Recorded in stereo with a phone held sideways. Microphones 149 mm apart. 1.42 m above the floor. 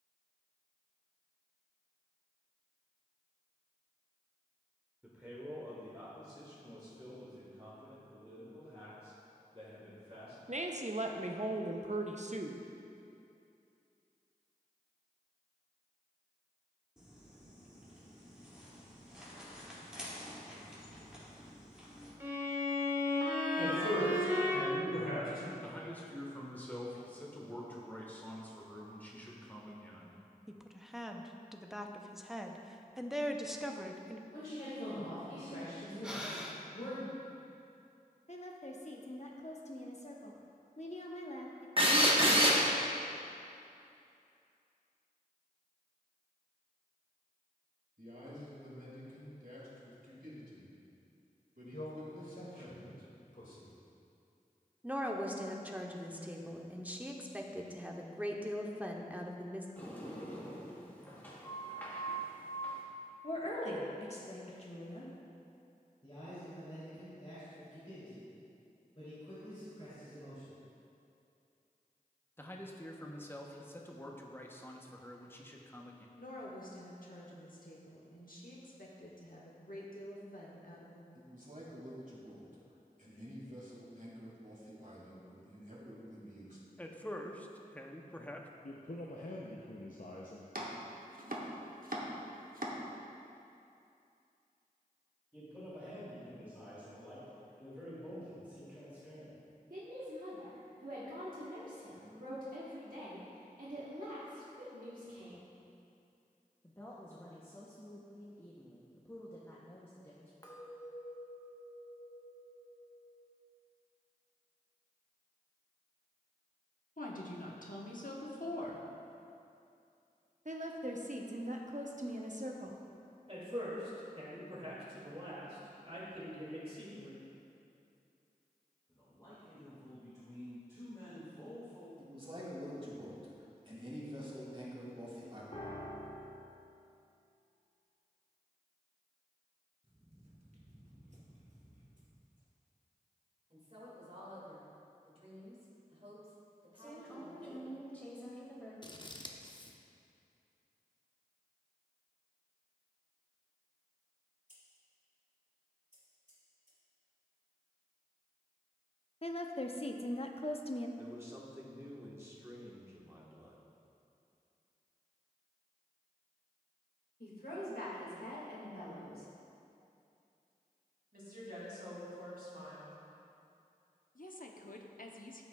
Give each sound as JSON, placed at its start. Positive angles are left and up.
{"t": 5.0, "sound": "a man speaking", "side_deg": -10, "distance_m": 0.9}
{"t": 10.5, "sound": "a woman speaking", "side_deg": -50, "distance_m": 0.5}
{"t": 17.0, "sound": "crumpling", "side_deg": -5, "distance_m": 2.0}
{"t": 22.2, "sound": "a violin", "side_deg": -15, "distance_m": 1.4}
{"t": 23.6, "sound": "a man speaking", "side_deg": 80, "distance_m": 3.0}
{"t": 25.6, "sound": "a man speaking", "side_deg": 10, "distance_m": 1.4}
{"t": 30.5, "sound": "a woman speaking", "side_deg": -5, "distance_m": 0.5}
{"t": 34.3, "sound": "a woman speaking", "side_deg": 65, "distance_m": 1.8}
{"t": 36.0, "sound": "breathing", "side_deg": -5, "distance_m": 0.8}
{"t": 38.3, "sound": "a woman speaking", "side_deg": 50, "distance_m": 0.9}
{"t": 41.8, "sound": "a drill", "side_deg": -35, "distance_m": 1.0}
{"t": 48.0, "sound": "a man speaking", "side_deg": -75, "distance_m": 2.0}
{"t": 51.7, "sound": "a man speaking", "side_deg": 65, "distance_m": 2.0}
{"t": 54.8, "sound": "a woman speaking", "side_deg": -10, "distance_m": 0.7}
{"t": 59.8, "sound": "a sliding door", "side_deg": 10, "distance_m": 1.3}
{"t": 63.2, "sound": "a woman speaking", "side_deg": 45, "distance_m": 1.4}
{"t": 66.0, "sound": "a man speaking", "side_deg": 40, "distance_m": 2.5}
{"t": 72.4, "sound": "a man speaking", "side_deg": 15, "distance_m": 0.8}
{"t": 76.2, "sound": "a woman speaking", "side_deg": 65, "distance_m": 0.8}
{"t": 81.2, "sound": "a man speaking", "side_deg": -65, "distance_m": 2.0}
{"t": 86.8, "sound": "a man speaking", "side_deg": 10, "distance_m": 0.6}
{"t": 88.6, "sound": "a man speaking", "side_deg": 65, "distance_m": 0.6}
{"t": 90.5, "sound": "chopping", "side_deg": -70, "distance_m": 0.9}
{"t": 95.3, "sound": "a man speaking", "side_deg": 15, "distance_m": 2.5}
{"t": 99.7, "sound": "a woman speaking", "side_deg": -70, "distance_m": 1.3}
{"t": 106.6, "sound": "a woman speaking", "side_deg": 15, "distance_m": 0.7}
{"t": 110.4, "sound": "a clink", "side_deg": 25, "distance_m": 0.9}
{"t": 117.0, "sound": "a woman speaking", "side_deg": 65, "distance_m": 1.1}
{"t": 120.5, "sound": "a woman speaking", "side_deg": -55, "distance_m": 0.8}
{"t": 123.3, "sound": "a man speaking", "side_deg": -40, "distance_m": 2.5}
{"t": 128.9, "sound": "a man speaking", "side_deg": 25, "distance_m": 2.0}
{"t": 132.0, "sound": "a man speaking", "side_deg": -35, "distance_m": 1.7}
{"t": 135.5, "sound": "a piano", "side_deg": 45, "distance_m": 0.9}
{"t": 139.8, "sound": "footsteps", "side_deg": -35, "distance_m": 1.7}
{"t": 143.5, "sound": "a woman speaking", "side_deg": -40, "distance_m": 2.0}
{"t": 146.8, "sound": "a woman speaking", "side_deg": 10, "distance_m": 1.9}
{"t": 148.8, "sound": "scissors", "side_deg": 30, "distance_m": 0.5}
{"t": 154.5, "sound": "scissors", "side_deg": 55, "distance_m": 2.5}
{"t": 159.2, "sound": "a woman speaking", "side_deg": 40, "distance_m": 0.5}
{"t": 161.0, "sound": "a man speaking", "side_deg": -20, "distance_m": 1.2}
{"t": 167.2, "sound": "a woman speaking", "side_deg": 85, "distance_m": 1.9}
{"t": 171.1, "sound": "a woman speaking", "side_deg": -80, "distance_m": 2.5}
{"t": 174.2, "sound": "a woman speaking", "side_deg": 65, "distance_m": 0.7}